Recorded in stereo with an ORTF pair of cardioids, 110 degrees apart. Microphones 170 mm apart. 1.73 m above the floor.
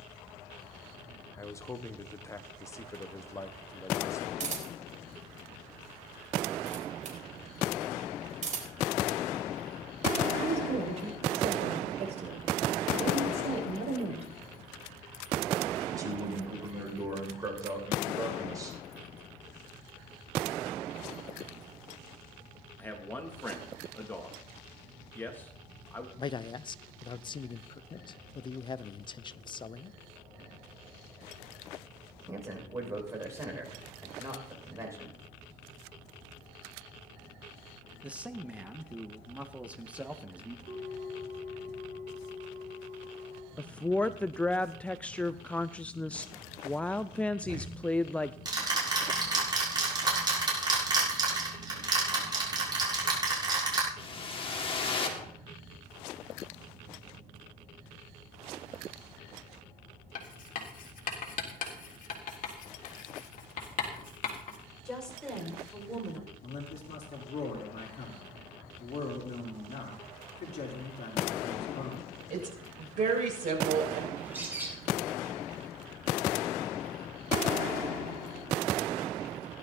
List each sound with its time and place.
1.4 s a man speaking: 15° left, 1.4 m
4.4 s a camera shutter: 50° right, 4 m
10.4 s a woman speaking: 40° right, 9 m
15.9 s a man speaking: 20° right, 7 m
22.8 s a man speaking: 10° left, 3 m
26.2 s a man speaking: 30° left, 0.7 m
32.3 s a man speaking: 20° right, 6 m
38.0 s a man speaking: 10° right, 1.6 m
40.7 s a bell: 70° right, 9 m
43.6 s a woman speaking: 5° left, 0.5 m
47.5 s ticking: 25° right, 6 m
54.0 s a whoosh: 35° left, 3 m
60.1 s writing: 55° left, 3.5 m
64.8 s a woman speaking: 5° left, 6.5 m
66.4 s a man speaking: 45° left, 4.5 m
72.3 s a woman speaking: 50° right, 6.5 m
74.2 s a bird: 10° right, 8 m